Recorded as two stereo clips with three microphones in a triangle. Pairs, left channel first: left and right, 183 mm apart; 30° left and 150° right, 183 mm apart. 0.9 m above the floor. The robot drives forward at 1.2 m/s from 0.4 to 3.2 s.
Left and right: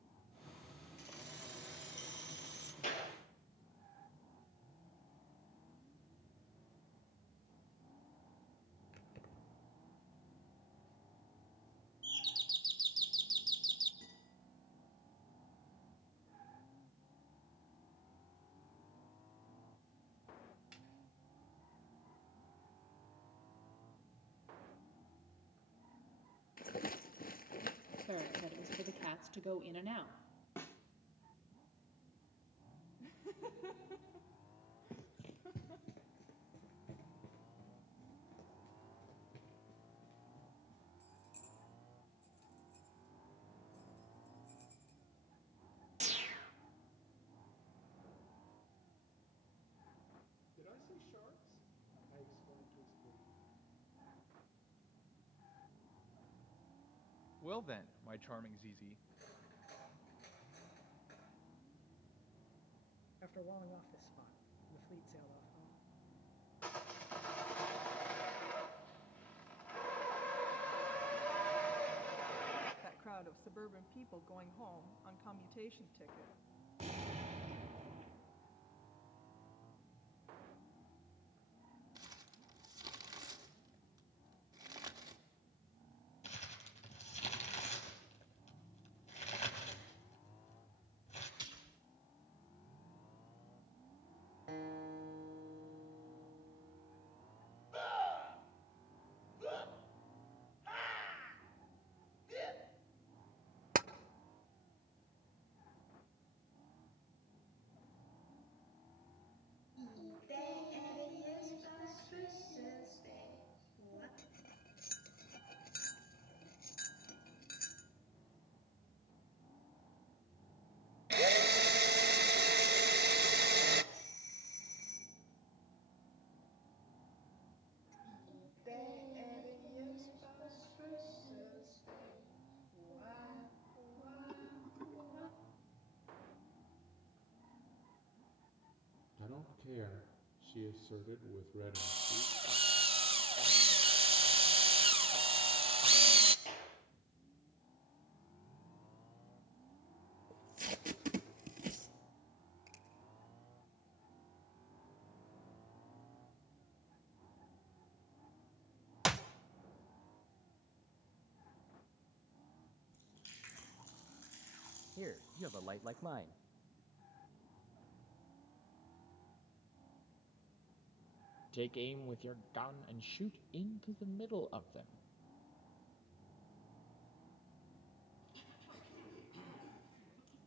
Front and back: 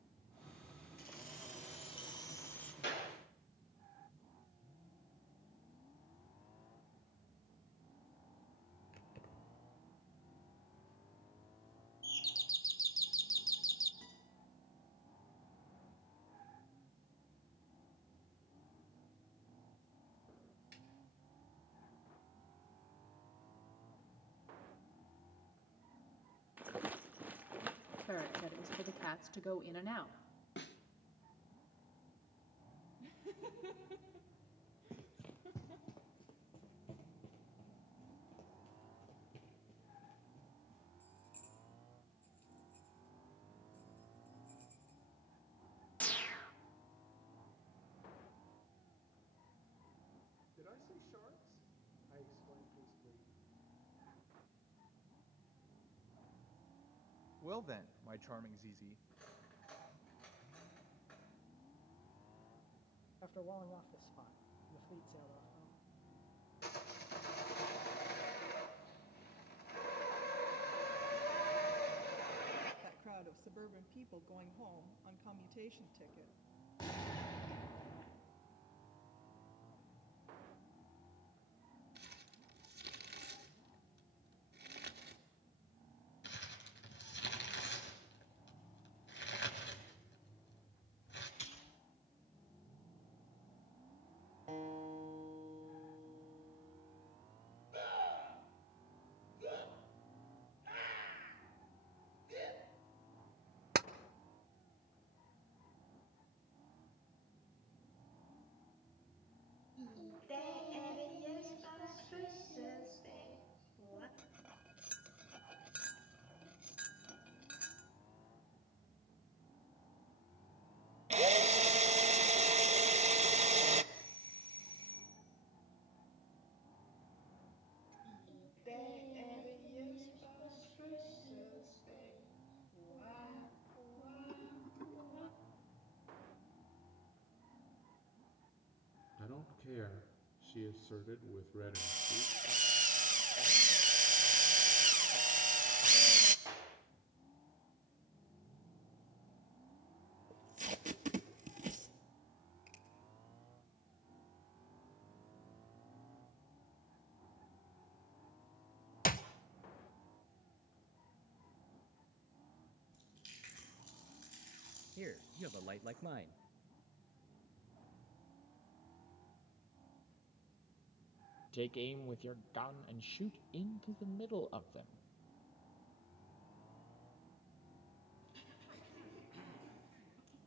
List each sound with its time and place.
1.0 s keys jangling: 65° left, 2.5 m; by 2.7 s 115° left, 2.5 m
2.8 s a clap: 50° left, 7 m
8.9 s keys jangling: 65° left, 1.8 m
12.0 s a doorbell: 35° right, 1.0 m
14.0 s a guitar: 115° left, 8 m
20.7 s a snare drum: 175° right, 3 m
26.6 s a rattle: 130° left, 0.6 m
28.1 s a woman speaking: 40° right, 1.8 m
30.6 s a snare drum: 15° left, 1.1 m
33.0 s laughter: 165° left, 2.5 m
34.9 s running footsteps: 165° left, 0.9 m; by 40.9 s 85° left, 9.5 m
41.0 s keys jangling: 110° left, 5 m
46.0 s a whoosh: 50° right, 1.3 m
50.6 s a man speaking: 135° left, 3 m
57.4 s a man speaking: 165° left, 0.6 m
59.1 s cutlery clinking: 115° left, 7.5 m
63.2 s a man speaking: 90° left, 1.3 m
66.6 s sawing: 10° left, 2.5 m
72.8 s a woman speaking: 170° left, 1.2 m
76.8 s an explosion: 35° right, 3 m
82.0 s crumpling: 160° right, 2.0 m
86.2 s crumpling: 40° left, 4 m
91.4 s a splash: 25° right, 4 m
94.5 s a guitar: 100° right, 1.5 m
97.7 s a scream: straight behind, 6 m
103.8 s tapping: 130° right, 0.6 m
109.8 s singing: 115° left, 3.5 m
114.2 s cutlery clinking: 130° left, 0.8 m
121.1 s a drill: 100° right, 0.9 m
123.9 s a doorbell: 160° left, 1.1 m
128.1 s singing: 20° right, 2.5 m
134.3 s a rattle: 5° right, 4 m
139.2 s a man speaking: 40° right, 3 m
141.8 s a drill: 135° right, 0.7 m
146.4 s a clap: 135° left, 6.5 m
150.3 s tape being pulled: 115° right, 1.3 m
152.7 s a finger snap: 20° right, 3 m
159.1 s a clap: 5° right, 1.0 m
162.9 s chewing: 165° left, 9.5 m
165.0 s a man speaking: 160° right, 0.7 m
171.5 s a man speaking: 60° left, 0.8 m
178.2 s throat clearing: 150° left, 5.5 m